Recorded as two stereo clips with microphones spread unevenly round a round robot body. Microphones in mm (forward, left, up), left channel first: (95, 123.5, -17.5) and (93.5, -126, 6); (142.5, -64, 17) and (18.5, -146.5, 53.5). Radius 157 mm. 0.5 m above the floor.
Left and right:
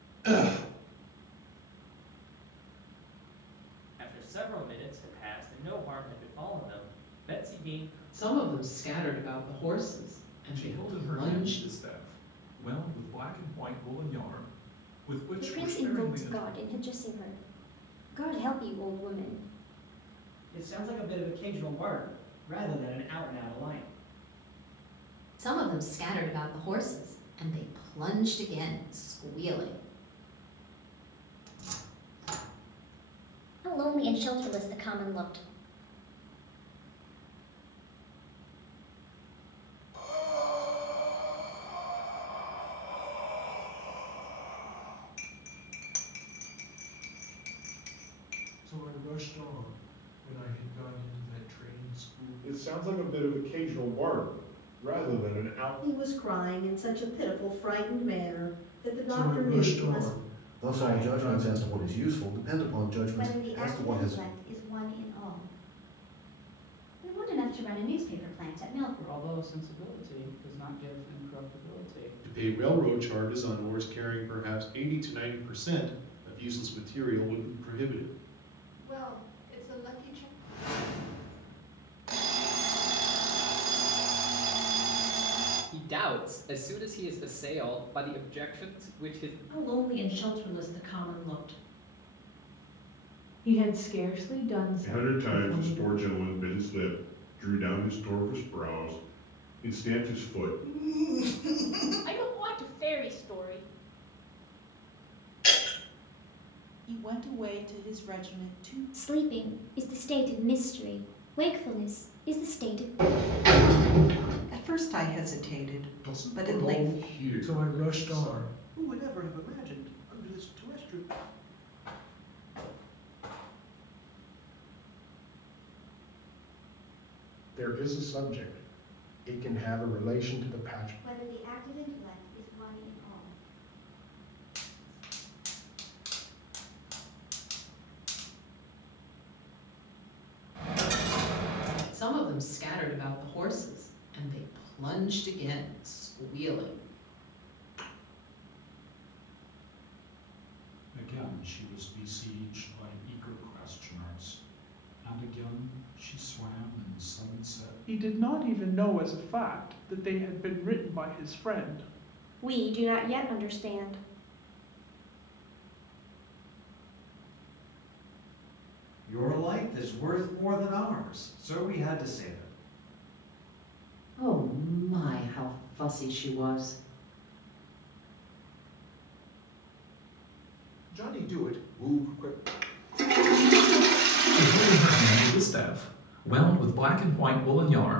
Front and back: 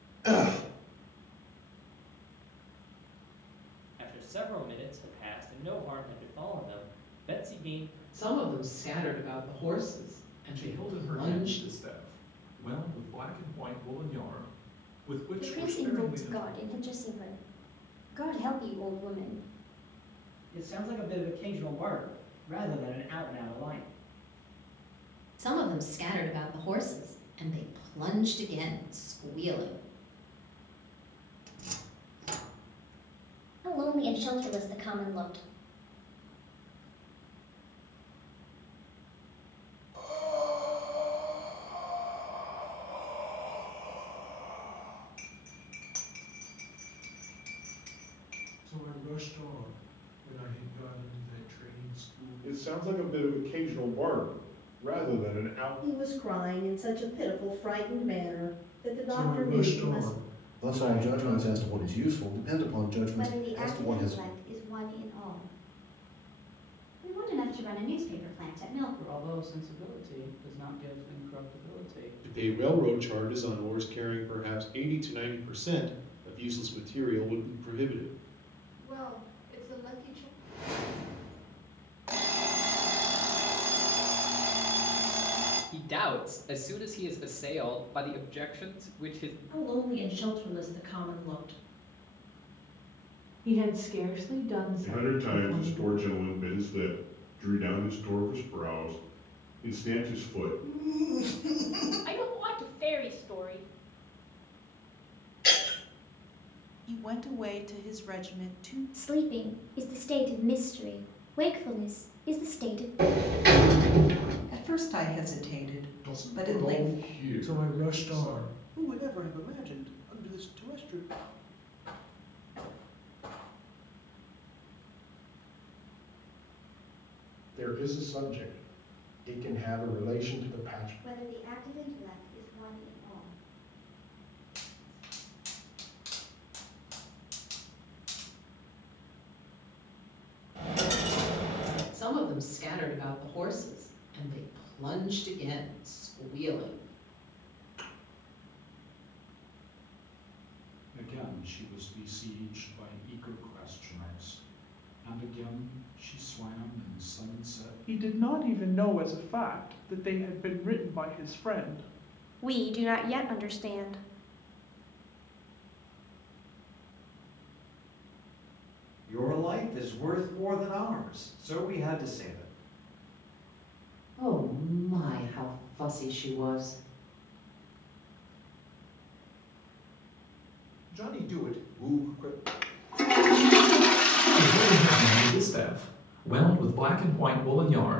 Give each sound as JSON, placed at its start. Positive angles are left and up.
{"t": 0.2, "sound": "a gasp", "azimuth_deg": -75, "distance_m": 1.0}
{"t": 4.0, "sound": "a man speaking", "azimuth_deg": -110, "distance_m": 0.7}
{"t": 8.1, "sound": "a woman speaking", "azimuth_deg": 85, "distance_m": 1.1}
{"t": 10.6, "sound": "a man speaking", "azimuth_deg": 120, "distance_m": 1.4}
{"t": 15.4, "sound": "a woman speaking", "azimuth_deg": 45, "distance_m": 1.0}
{"t": 20.5, "sound": "a man speaking", "azimuth_deg": 120, "distance_m": 1.9}
{"t": 25.4, "sound": "a woman speaking", "azimuth_deg": -165, "distance_m": 0.9}
{"t": 31.5, "sound": "a cupboard door", "azimuth_deg": -100, "distance_m": 0.5}
{"t": 33.6, "sound": "a woman speaking", "azimuth_deg": 150, "distance_m": 1.2}
{"t": 39.9, "sound": "breathing", "azimuth_deg": 100, "distance_m": 1.3}
{"t": 45.2, "sound": "cutlery clinking", "azimuth_deg": 100, "distance_m": 0.6}
{"t": 48.6, "sound": "a man speaking", "azimuth_deg": 165, "distance_m": 1.3}
{"t": 52.4, "sound": "a man speaking", "azimuth_deg": -145, "distance_m": 1.3}
{"t": 55.8, "sound": "a woman speaking", "azimuth_deg": 110, "distance_m": 2.5}
{"t": 59.1, "sound": "a man speaking", "azimuth_deg": 95, "distance_m": 1.7}
{"t": 60.6, "sound": "a man speaking", "azimuth_deg": -155, "distance_m": 1.3}
{"t": 63.2, "sound": "a woman speaking", "azimuth_deg": 110, "distance_m": 1.0}
{"t": 67.0, "sound": "a woman speaking", "azimuth_deg": 140, "distance_m": 1.0}
{"t": 69.0, "sound": "a man speaking", "azimuth_deg": 110, "distance_m": 0.7}
{"t": 72.2, "sound": "a man speaking", "azimuth_deg": -105, "distance_m": 1.0}
{"t": 78.8, "sound": "a woman speaking", "azimuth_deg": 100, "distance_m": 1.5}
{"t": 80.4, "sound": "a whoosh", "azimuth_deg": 95, "distance_m": 2.5}
{"t": 82.1, "sound": "an alarm clock", "azimuth_deg": -60, "distance_m": 0.7}
{"t": 85.7, "sound": "a man speaking", "azimuth_deg": -25, "distance_m": 0.7}
{"t": 89.5, "sound": "a woman speaking", "azimuth_deg": 110, "distance_m": 2.5}
{"t": 93.5, "sound": "a woman speaking", "azimuth_deg": 125, "distance_m": 0.9}
{"t": 94.8, "sound": "a man speaking", "azimuth_deg": 130, "distance_m": 1.3}
{"t": 100.6, "sound": "laughter", "azimuth_deg": 75, "distance_m": 2.0}
{"t": 102.0, "sound": "a woman speaking", "azimuth_deg": 45, "distance_m": 0.8}
{"t": 105.4, "sound": "breaking glass", "azimuth_deg": 75, "distance_m": 2.5}
{"t": 106.9, "sound": "a woman speaking", "azimuth_deg": -30, "distance_m": 0.7}
{"t": 108.9, "sound": "a woman speaking", "azimuth_deg": 70, "distance_m": 0.7}
{"t": 113.0, "sound": "a sliding door", "azimuth_deg": -130, "distance_m": 0.6}
{"t": 114.5, "sound": "a woman speaking", "azimuth_deg": 15, "distance_m": 1.3}
{"t": 116.0, "sound": "a man speaking", "azimuth_deg": 75, "distance_m": 2.5}
{"t": 117.4, "sound": "a man speaking", "azimuth_deg": 170, "distance_m": 0.8}
{"t": 118.8, "sound": "a man speaking", "azimuth_deg": -95, "distance_m": 0.8}
{"t": 121.1, "sound": "footsteps", "azimuth_deg": 80, "distance_m": 1.3}
{"t": 127.6, "sound": "a man speaking", "azimuth_deg": 155, "distance_m": 1.2}
{"t": 131.0, "sound": "a woman speaking", "azimuth_deg": 95, "distance_m": 2.5}
{"t": 134.6, "sound": "a pop", "azimuth_deg": 65, "distance_m": 1.3}
{"t": 140.6, "sound": "a dropped coin", "azimuth_deg": -105, "distance_m": 0.9}
{"t": 141.9, "sound": "a woman speaking", "azimuth_deg": 85, "distance_m": 1.4}
{"t": 147.8, "sound": "a thud", "azimuth_deg": 90, "distance_m": 2.5}
{"t": 150.9, "sound": "a man speaking", "azimuth_deg": 110, "distance_m": 2.5}
{"t": 157.9, "sound": "a woman speaking", "azimuth_deg": 5, "distance_m": 0.7}
{"t": 162.4, "sound": "a woman speaking", "azimuth_deg": -35, "distance_m": 0.8}
{"t": 169.1, "sound": "a man speaking", "azimuth_deg": 95, "distance_m": 2.5}
{"t": 174.2, "sound": "a woman speaking", "azimuth_deg": 80, "distance_m": 1.1}
{"t": 180.9, "sound": "a man speaking", "azimuth_deg": 75, "distance_m": 1.2}
{"t": 182.5, "sound": "a toilet flushing", "azimuth_deg": -40, "distance_m": 0.7}
{"t": 184.3, "sound": "a man speaking", "azimuth_deg": 100, "distance_m": 1.1}